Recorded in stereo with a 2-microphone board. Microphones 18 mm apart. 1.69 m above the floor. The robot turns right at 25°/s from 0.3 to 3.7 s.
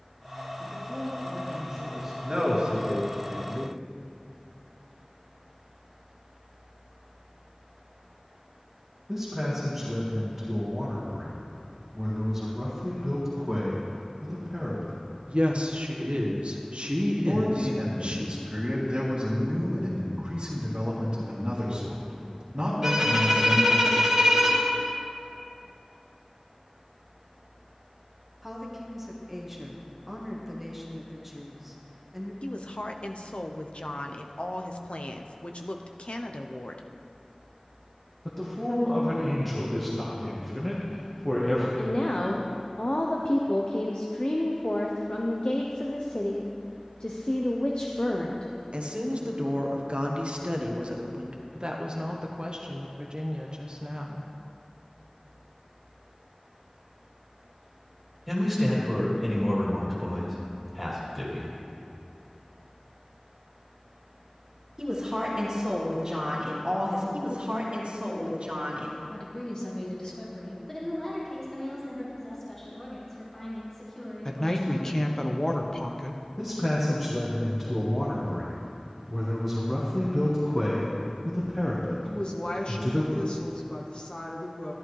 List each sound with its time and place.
0.6 s a man speaking: 55° right, 3.5 m; by 2.1 s 20° right, 3.5 m
2.2 s a man speaking: 145° right, 2 m; by 3.8 s 105° right, 2 m
9.1 s a man speaking: 5° right (ahead or behind), 1.6 m
15.3 s a woman speaking: 75° right (ahead or behind), 1.2 m
17.2 s a man speaking: 60° right (ahead or behind), 1.6 m
22.8 s a violin: 25° right (ahead or behind), 1.9 m
28.4 s a woman speaking: 10° right (ahead or behind), 1.3 m
32.4 s a woman speaking: 70° left (ahead or behind), 0.6 m
38.2 s a man speaking: 5° left (ahead or behind), 1.2 m
41.8 s a woman speaking: 50° left (ahead or behind), 0.6 m
48.7 s a woman speaking: 65° right (ahead or behind), 1.1 m
51.5 s a woman speaking: 45° right (ahead or behind), 0.7 m
58.3 s a man speaking: centre (ahead or behind), 3 m
64.8 s a woman speaking: 30° right (ahead or behind), 1.5 m
67.1 s a woman speaking: 85° right, 2 m
69.1 s a woman speaking: 45° left (ahead or behind), 2 m
70.7 s a woman speaking: 20° left (ahead or behind), 1.8 m
74.2 s a man speaking: 25° left (ahead or behind), 0.9 m
76.4 s a man speaking: 10° left (ahead or behind), 1.2 m
82.0 s a woman speaking: 55° left (ahead or behind), 1.2 m